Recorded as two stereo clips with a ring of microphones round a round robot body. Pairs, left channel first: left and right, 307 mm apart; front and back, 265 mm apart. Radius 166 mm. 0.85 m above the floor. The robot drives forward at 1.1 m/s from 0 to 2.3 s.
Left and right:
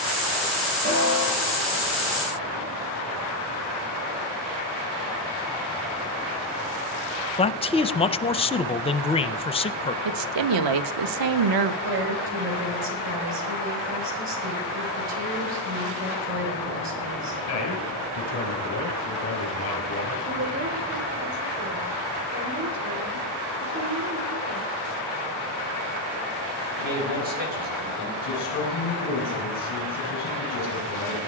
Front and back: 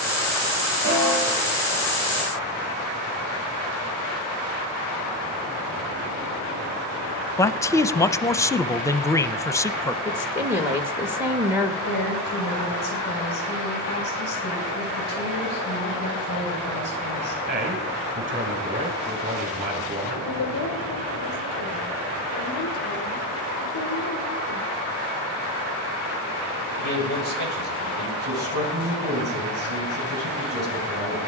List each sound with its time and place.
0.8 s a snare drum: 150° right, 6 m; by 1.4 s 155° right, 6.5 m
7.4 s a man speaking: 60° left, 0.6 m
10.1 s a woman speaking: 95° right, 0.8 m
11.8 s a woman speaking: 75° right, 4.5 m
17.5 s a man speaking: 135° left, 6 m
20.2 s a woman speaking: 45° right, 3 m
26.8 s a man speaking: 155° right, 4.5 m
28.2 s a man speaking: 155° left, 5.5 m